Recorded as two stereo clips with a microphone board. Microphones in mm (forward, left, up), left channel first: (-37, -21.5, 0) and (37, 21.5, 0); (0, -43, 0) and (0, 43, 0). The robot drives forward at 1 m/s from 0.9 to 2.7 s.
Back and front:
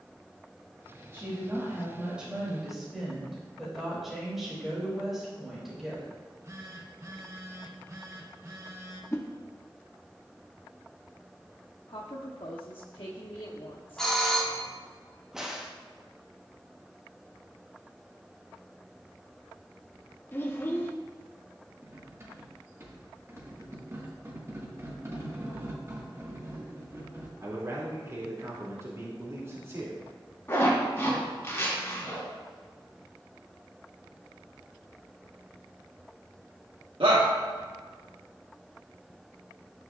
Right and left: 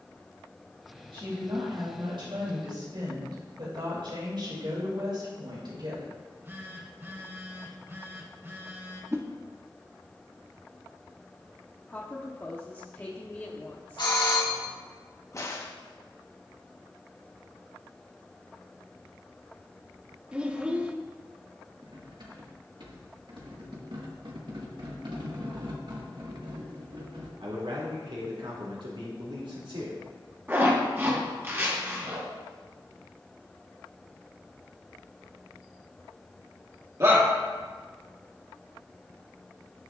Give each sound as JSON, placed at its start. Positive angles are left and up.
{"t": 1.1, "sound": "a woman speaking", "azimuth_deg": 90, "distance_m": 3.0}
{"t": 6.2, "sound": "a phone buzzing", "azimuth_deg": 45, "distance_m": 1.6}
{"t": 9.1, "sound": "a whoosh", "azimuth_deg": 150, "distance_m": 1.0}
{"t": 11.9, "sound": "a woman speaking", "azimuth_deg": -155, "distance_m": 1.1}
{"t": 14.0, "sound": "a doorbell", "azimuth_deg": -65, "distance_m": 3.0}
{"t": 15.3, "sound": "a crack", "azimuth_deg": -50, "distance_m": 1.1}
{"t": 20.3, "sound": "a child speaking", "azimuth_deg": 160, "distance_m": 1.1}
{"t": 21.8, "sound": "cutlery clinking", "azimuth_deg": 85, "distance_m": 1.7}
{"t": 27.4, "sound": "a man speaking", "azimuth_deg": 85, "distance_m": 3.0}
{"t": 30.5, "sound": "a zipper", "azimuth_deg": 150, "distance_m": 3.0}
{"t": 37.0, "sound": "a shout", "azimuth_deg": 40, "distance_m": 1.5}